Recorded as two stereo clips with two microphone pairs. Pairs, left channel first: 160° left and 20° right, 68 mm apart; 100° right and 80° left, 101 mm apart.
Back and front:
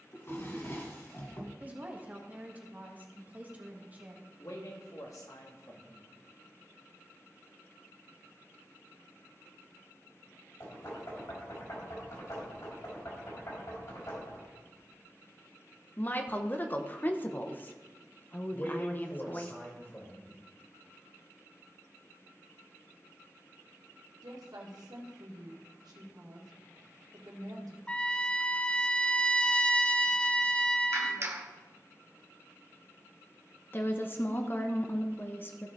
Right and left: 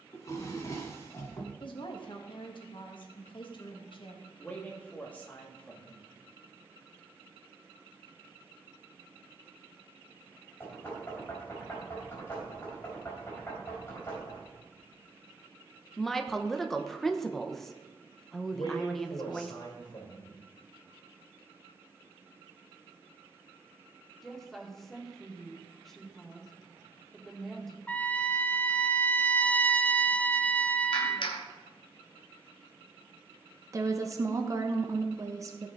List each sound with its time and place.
0.1 s a drawer: 155° right, 1.8 m
1.6 s a woman speaking: 85° right, 1.6 m
4.4 s a man speaking: 175° right, 2.0 m
10.6 s knocking: 170° right, 4 m
16.0 s a woman speaking: 175° left, 0.9 m
18.5 s a man speaking: 150° right, 3 m
24.2 s a woman speaking: 15° right, 2 m
27.9 s a trumpet: 155° right, 0.6 m
30.9 s a clap: 70° right, 1.2 m
33.7 s a woman speaking: 120° left, 0.9 m